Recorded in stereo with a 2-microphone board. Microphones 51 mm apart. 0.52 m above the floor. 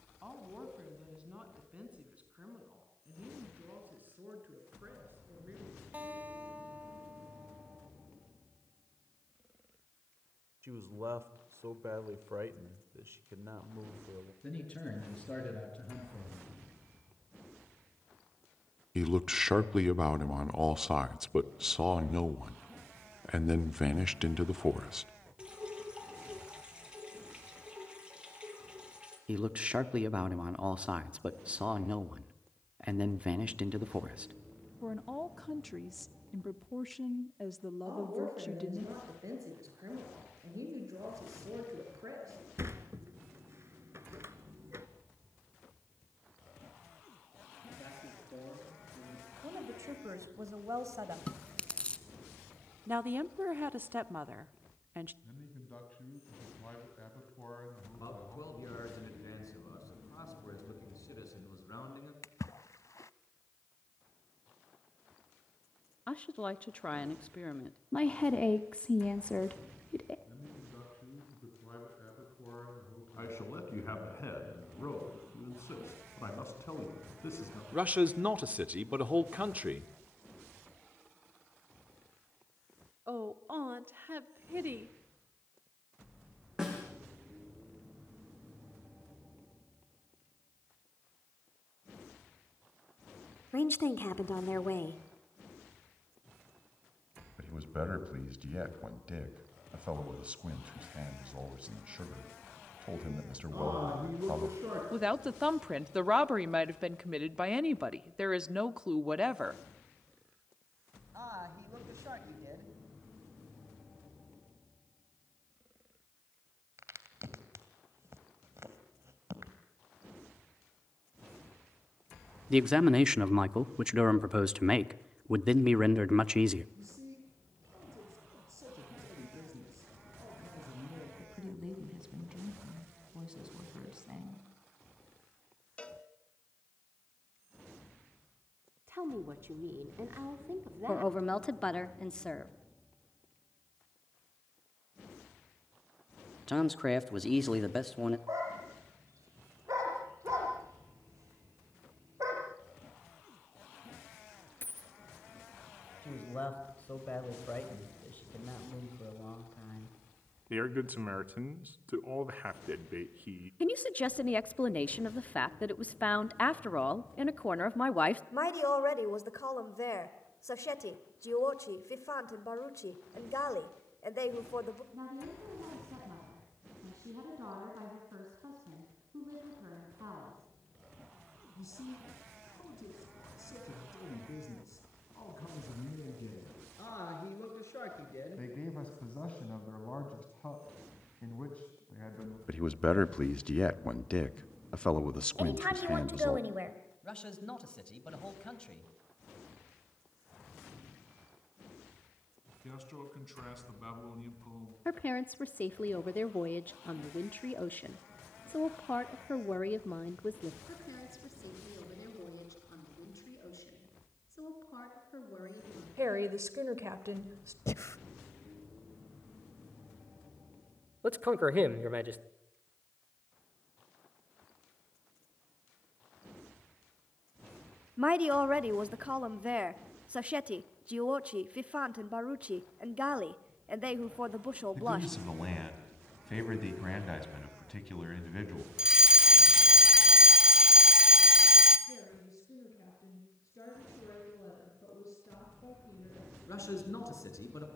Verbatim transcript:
All warfare that is not defensive is criminal, and he who draws his sword to oppress or merely... She was left so badly frightened that she could not move for a while. Then he turned and started out to hunt for him. He looked sharply about him on all sides, but saw no one, and then vanished into the forest. He looked sharply about him on all sides, but saw no one, and then vanished into the forest. For in all countries, in proportion as the love of virtue diminishes, not defensive is criminal, and he who draws his sword to oppress. One of the troopers was a well-set up. Now the emperor had a stepmother, and she... Then he conducts you to the private abattoir in the hotel. About twelve yards in advance of us, a prosperous-looking citizen was rounding a... I should like to try an experiment. My head aches, he answered. It a- Then he conducts you to the private abattoir in the hotel. I shall let you have the head and the robe if you insist, but I must tell you, this is not... Russia's not a city, but a whole country. Oh, Aunt, have pity. Strange thing happened on their way. But he was better pleased yet when Dick, a fellow with a squint whose hand was always in the sugar, told him that Mister Welborn would probably... Without the thumbprint, the robbery might have been committed by anybody. There is no clue whatever. Ah, he looked a shark, he did. The examination of Michael, which Durham proposed to make, would then be rendered much easier. You see, it's such a dirty business. All kinds of milk. The pretty lady has been drinking. Voices were heard saying. Tell me what you mean, and I'll think of that. Pour over melted butter and serve. Tom's craft was easily the best one. She was left so badly frightened that she could not move for a long time. They are good Samaritans to all the half-dead bait he... Can you suggest any explanation of the fact that it was found, after all, in a corner of my wife's... Mighty already was the column there. Sacchetti, Giuochi, Fifant, and Barucci, and Galli, and they who for the book... Now the emperor had a stepmother, and she had a daughter by her first husband, who lived with her in the palace. You see, politics is such a dirty business. All kinds of men get it. Ah, he looked a shark, he did. They gave us possession of their largest hut, in which they had been... But he was better pleased yet when Dick, a fellow with a squint, Anytime whose you hand want to was go all... anywhere. Russia's not a city, but a whole country. Castro contrasts the Babylonian poem. Her parents were safely over their voyage on the wintry ocean, so a part of her worry of mind was lifted. Her parents were safely over their voyage on the wintry ocean, so a part of her worry of mind... Harry, the schooner captain... Let's conquer him, Your Majesty. Mighty already was the column there. Sacchetti, Giuochi, Fifant, and Barucci, and Galli, and they who for the bushel blushed. The goodness of the land favored the aggrandizement of particular individuals. Harry, the schooner captain, started to write a letter, but was stopped by Peter. Russia's not a city, but a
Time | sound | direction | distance
0.2 | a woman speaking | 15° right (ahead or behind) | 5 m
5.9 | a guitar | 30° right (ahead or behind) | 3 m
10.6 | a man speaking | 50° right (ahead or behind) | 1.6 m
14.4 | a man speaking | 15° left (ahead or behind) | 8 m
18.9 | a man speaking | 5° right (ahead or behind) | 0.9 m
25.4 | dripping | 15° right (ahead or behind) | 5.5 m
29.3 | a man speaking | 20° right (ahead or behind) | 1.2 m
34.8 | a woman speaking | 5° left (ahead or behind) | 0.7 m
37.9 | a woman speaking | 80° right | 9.5 m
42.6 | a sliding door | 55° right (ahead or behind) | 1.6 m
47.7 | a man speaking | 65° left (ahead or behind) | 8 m
49.4 | a woman speaking | 65° right (ahead or behind) | 3 m
51.3 | chewing | 20° left (ahead or behind) | 1.3 m
52.9 | a woman speaking | 35° right (ahead or behind) | 0.9 m
55.2 | a man speaking | 25° left (ahead or behind) | 3.5 m
57.9 | a man speaking | 80° left | 6.5 m
62.2 | a splash | 70° left (ahead or behind) | 0.7 m
66.1 | a woman speaking | 25° left (ahead or behind) | 0.8 m
67.9 | a woman speaking | 25° left (ahead or behind) | 0.9 m
70.2 | a man speaking | 30° left (ahead or behind) | 7 m
73.2 | a man speaking | 50° left (ahead or behind) | 6 m
77.7 | a man speaking | 25° right (ahead or behind) | 1.2 m
83.1 | a woman speaking | 40° right (ahead or behind) | 1.2 m
86.6 | a snare drum | 10° right (ahead or behind) | 10 m
93.5 | a woman speaking | 45° left (ahead or behind) | 1.5 m
97.4 | a man speaking | 20° right (ahead or behind) | 3 m
103.5 | a man speaking | 55° right (ahead or behind) | 6 m
104.9 | a woman speaking | 15° right (ahead or behind) | 0.7 m
111.1 | a man speaking | 60° right (ahead or behind) | 3 m
116.8 | a crack | 55° right (ahead or behind) | 2.5 m
122.5 | a man speaking | 10° right (ahead or behind) | 0.7 m
126.8 | a man speaking | 70° right (ahead or behind) | 9.5 m
131.2 | a woman speaking | 15° right (ahead or behind) | 4 m
135.8 | a cowbell | 20° left (ahead or behind) | 1.3 m
138.9 | a woman speaking | 40° right (ahead or behind) | 1.5 m
140.9 | a woman speaking | 15° left (ahead or behind) | 0.9 m
146.5 | a man speaking | 5° left (ahead or behind) | 0.9 m
148.3 | a dog barking | 75° right (ahead or behind) | 8.5 m
154.6 | a dropped coin | 40° left (ahead or behind) | 2.5 m
156.0 | a man speaking | 30° left (ahead or behind) | 3 m
160.5 | a man speaking | 30° right (ahead or behind) | 1.1 m
163.6 | a woman speaking | 30° left (ahead or behind) | 0.7 m
168.3 | a woman speaking | 65° left (ahead or behind) | 1.8 m
174.9 | a woman speaking | 80° right | 6 m
181.6 | a man speaking | 70° left (ahead or behind) | 5 m
186.8 | a man speaking | 60° left (ahead or behind) | 7.5 m
188.4 | a man speaking | 20° left (ahead or behind) | 3.5 m
192.5 | a man speaking | 20° left (ahead or behind) | 0.7 m
195.4 | a woman speaking | 40° right (ahead or behind) | 3 m
197.0 | a man speaking | 20° left (ahead or behind) | 3.5 m
202.6 | a man speaking | centre (ahead or behind) | 4 m
204.8 | a woman speaking | 35° left (ahead or behind) | 0.8 m
210.7 | a woman speaking | 80° left | 8.5 m
216.0 | a woman speaking | 60° right (ahead or behind) | 2.5 m
217.7 | breathing | 55° left (ahead or behind) | 0.6 m
221.0 | a man speaking | 30° right (ahead or behind) | 1.3 m
228.0 | a woman speaking | 20° right (ahead or behind) | 0.8 m
234.8 | a man speaking | 10° left (ahead or behind) | 4.5 m
238.8 | a fire alarm | 10° right (ahead or behind) | 2.5 m
241.9 | a woman speaking | 75° left (ahead or behind) | 8.5 m
246.5 | a man speaking | 65° left (ahead or behind) | 7.5 m